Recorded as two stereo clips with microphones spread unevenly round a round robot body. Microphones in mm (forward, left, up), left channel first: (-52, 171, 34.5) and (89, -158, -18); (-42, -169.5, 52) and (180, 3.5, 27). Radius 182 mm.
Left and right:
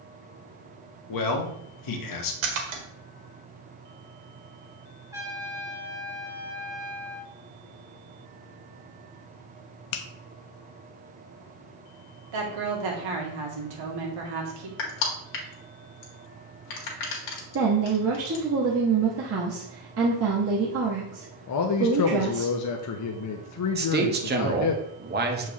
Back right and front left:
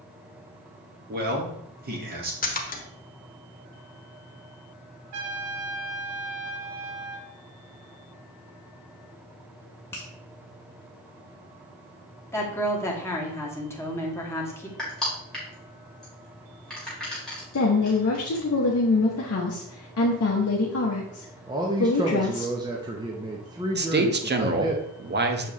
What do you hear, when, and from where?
1.1 s a man speaking: 85° left, 1.2 m
2.4 s a splash: 80° right, 1.4 m
5.1 s a trumpet: 15° left, 1.6 m
9.9 s a finger snap: 135° left, 0.6 m
12.3 s a woman speaking: 60° right, 2 m
14.8 s crushing: 130° left, 1.7 m
17.6 s a woman speaking: 110° right, 1.1 m
21.5 s a man speaking: 95° left, 0.6 m
23.8 s a man speaking: 10° right, 1.0 m